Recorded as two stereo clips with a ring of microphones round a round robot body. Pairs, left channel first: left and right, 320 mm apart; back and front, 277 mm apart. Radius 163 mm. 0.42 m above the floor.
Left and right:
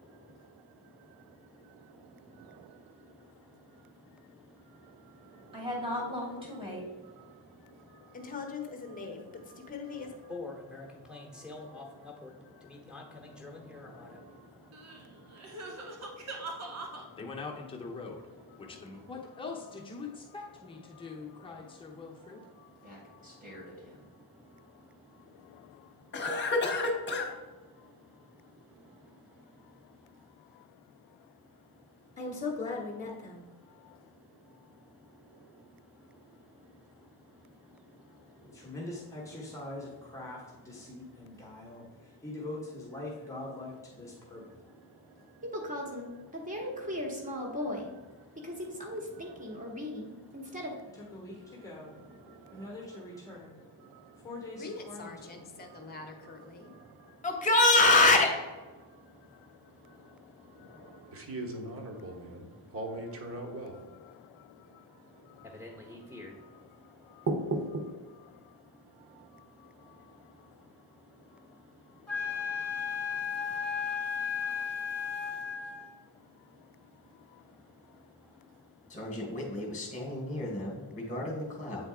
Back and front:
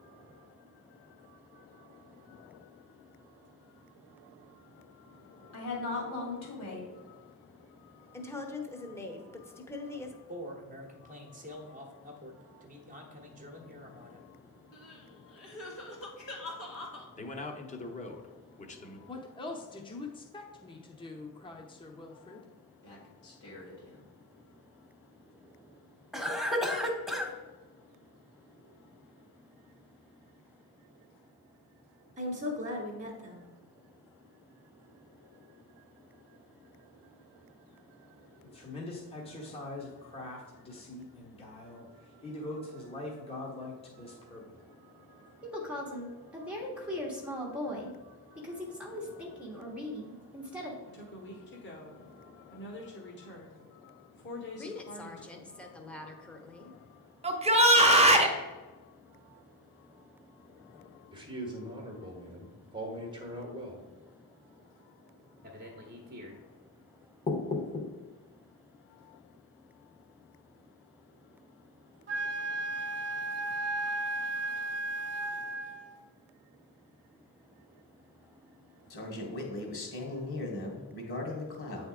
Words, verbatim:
I had not long to wait. Intelligence is innate, but stupidity is... Four American planes sailed off and upward to meet the oncoming German air armada. They went out into the road, which the... What else did you expect me to do? Cried Sir Wilfrid. Jack stared at him. I am so glad we met them. With tremendous exercise of craft, deceit, and guile, he devotes his life godlike to this purpose. People called him a very queer small boy because he was always thinking or reading instead of... It took a week to go, another to return. Four days Read it, Sergeant, said the latter curtly. Oh, God! If he is an honorable man, all may turn out well. Evidently he feared. Sergeant Whitley was standing near them, regarding the cloud.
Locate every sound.
5.5 s a woman speaking: 165° right, 2.5 m
8.1 s a woman speaking: 110° left, 0.9 m
10.3 s a man speaking: 5° right, 1.1 m
14.7 s crying: 130° right, 1.1 m
17.2 s a man speaking: 145° left, 0.9 m
19.1 s a woman speaking: 140° left, 0.8 m
22.8 s a man speaking: 155° right, 2.5 m
26.1 s a cough: 90° left, 1.1 m
32.2 s a woman speaking: 45° left, 1.3 m
38.4 s a man speaking: 155° left, 1.3 m
45.4 s a woman speaking: 80° right, 1.3 m
50.9 s a woman speaking: 165° left, 1.2 m
54.5 s a woman speaking: 100° left, 0.9 m
57.2 s a shout: 45° left, 1.0 m
61.1 s a man speaking: 70° right, 1.1 m
65.4 s a man speaking: 10° right, 0.9 m
67.3 s knocking: 125° right, 0.7 m
72.1 s a flute: 5° left, 1.2 m
78.9 s a man speaking: 155° left, 2.0 m